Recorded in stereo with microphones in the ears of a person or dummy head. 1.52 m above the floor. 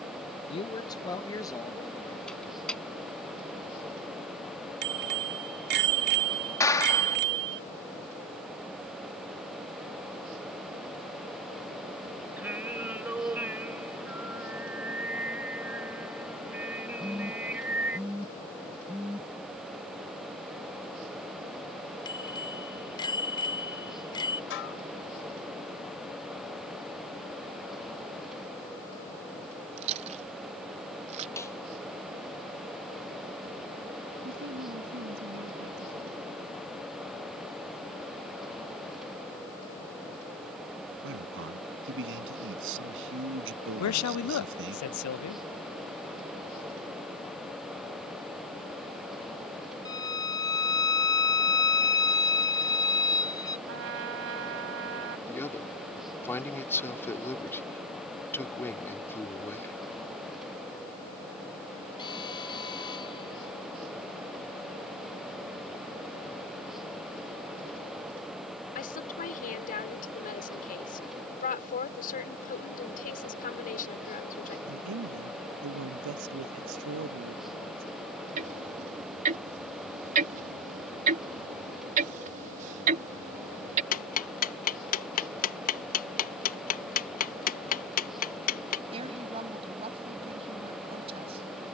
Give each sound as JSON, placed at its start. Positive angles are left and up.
{"t": 0.5, "sound": "a man speaking", "side_deg": 30}
{"t": 2.3, "sound": "a microwave", "side_deg": 5}
{"t": 4.8, "sound": "a bicycle bell", "side_deg": -60}
{"t": 6.6, "sound": "a clap", "side_deg": 15}
{"t": 12.4, "sound": "singing", "side_deg": -10}
{"t": 17.0, "sound": "a phone buzzing", "side_deg": -5}
{"t": 22.1, "sound": "a bicycle bell", "side_deg": 20}
{"t": 24.5, "sound": "dishes clattering", "side_deg": 65}
{"t": 29.8, "sound": "chewing", "side_deg": -35}
{"t": 31.4, "sound": "a snare drum", "side_deg": 15}
{"t": 34.2, "sound": "a woman speaking", "side_deg": -60}
{"t": 41.0, "sound": "a man speaking", "side_deg": -70}
{"t": 43.8, "sound": "a man speaking", "side_deg": 85}
{"t": 49.9, "sound": "a violin", "side_deg": 15}
{"t": 53.7, "sound": "a trumpet", "side_deg": -75}
{"t": 55.3, "sound": "a man speaking", "side_deg": 10}
{"t": 62.0, "sound": "an alarm", "side_deg": 25}
{"t": 68.8, "sound": "a woman speaking", "side_deg": 40}
{"t": 74.7, "sound": "a woman speaking", "side_deg": -75}
{"t": 78.4, "sound": "ticking", "side_deg": -45}
{"t": 83.9, "sound": "ticking", "side_deg": 40}
{"t": 88.9, "sound": "a woman speaking", "side_deg": -35}